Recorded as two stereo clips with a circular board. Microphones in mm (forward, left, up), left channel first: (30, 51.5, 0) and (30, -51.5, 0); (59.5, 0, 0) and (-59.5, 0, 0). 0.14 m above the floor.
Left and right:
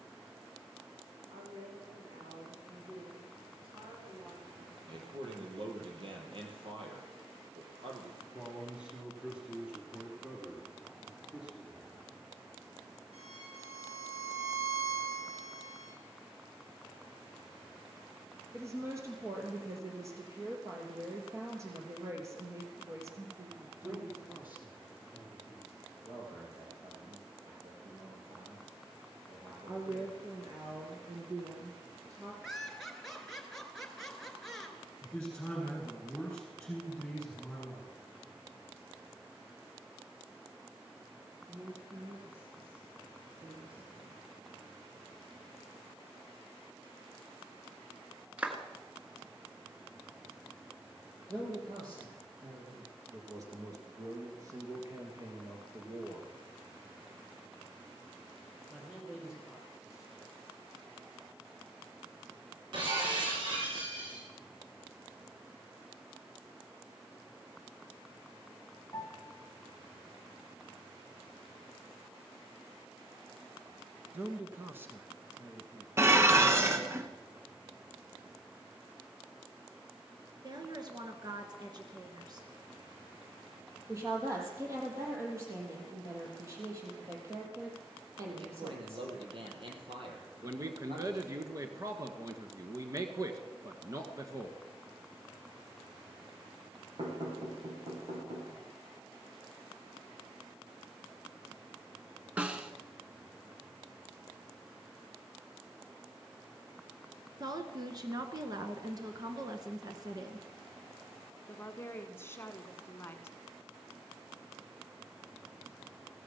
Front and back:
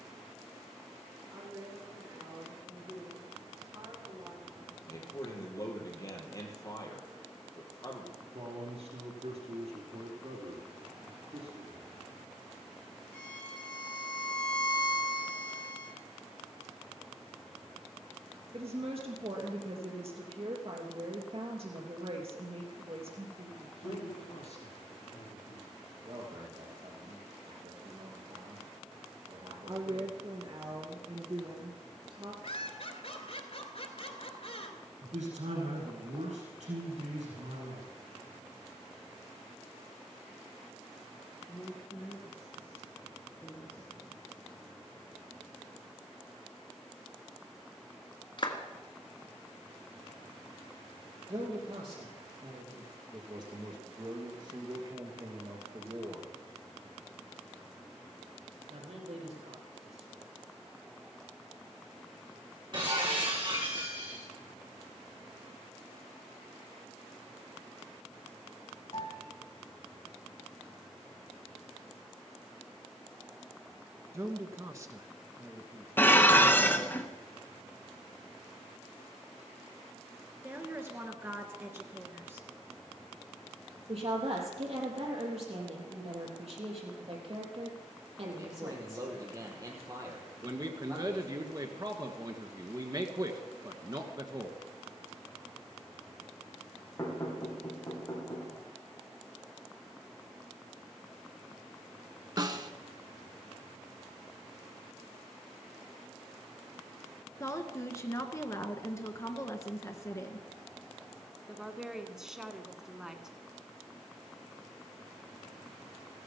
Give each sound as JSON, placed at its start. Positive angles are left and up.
{"t": 1.3, "sound": "a woman speaking", "azimuth_deg": -120, "distance_m": 7.5}
{"t": 4.9, "sound": "a man speaking", "azimuth_deg": -60, "distance_m": 3.5}
{"t": 8.2, "sound": "a man speaking", "azimuth_deg": -170, "distance_m": 3.0}
{"t": 13.1, "sound": "a violin", "azimuth_deg": -75, "distance_m": 10.0}
{"t": 18.5, "sound": "a woman speaking", "azimuth_deg": -150, "distance_m": 3.0}
{"t": 23.8, "sound": "a man speaking", "azimuth_deg": -20, "distance_m": 4.5}
{"t": 26.1, "sound": "a man speaking", "azimuth_deg": -140, "distance_m": 3.5}
{"t": 29.6, "sound": "a woman speaking", "azimuth_deg": -140, "distance_m": 1.9}
{"t": 32.4, "sound": "laughter", "azimuth_deg": 5, "distance_m": 2.5}
{"t": 35.0, "sound": "a man speaking", "azimuth_deg": 175, "distance_m": 5.0}
{"t": 41.5, "sound": "a woman speaking", "azimuth_deg": -75, "distance_m": 3.5}
{"t": 48.4, "sound": "a clap", "azimuth_deg": -15, "distance_m": 1.7}
{"t": 51.3, "sound": "a man speaking", "azimuth_deg": -140, "distance_m": 5.0}
{"t": 53.1, "sound": "a man speaking", "azimuth_deg": -135, "distance_m": 3.0}
{"t": 58.7, "sound": "a man speaking", "azimuth_deg": -175, "distance_m": 5.0}
{"t": 62.7, "sound": "breaking glass", "azimuth_deg": -130, "distance_m": 4.5}
{"t": 68.9, "sound": "a piano", "azimuth_deg": 35, "distance_m": 1.6}
{"t": 74.1, "sound": "a man speaking", "azimuth_deg": -140, "distance_m": 1.2}
{"t": 76.0, "sound": "dishes clattering", "azimuth_deg": -55, "distance_m": 1.0}
{"t": 80.4, "sound": "a woman speaking", "azimuth_deg": -115, "distance_m": 2.5}
{"t": 83.9, "sound": "a woman speaking", "azimuth_deg": -150, "distance_m": 4.5}
{"t": 88.3, "sound": "a man speaking", "azimuth_deg": -120, "distance_m": 4.0}
{"t": 90.4, "sound": "a man speaking", "azimuth_deg": -135, "distance_m": 1.7}
{"t": 97.0, "sound": "knocking", "azimuth_deg": -65, "distance_m": 7.0}
{"t": 102.4, "sound": "a snare drum", "azimuth_deg": -160, "distance_m": 1.0}
{"t": 107.4, "sound": "a woman speaking", "azimuth_deg": -55, "distance_m": 1.5}
{"t": 111.5, "sound": "a woman speaking", "azimuth_deg": 100, "distance_m": 1.1}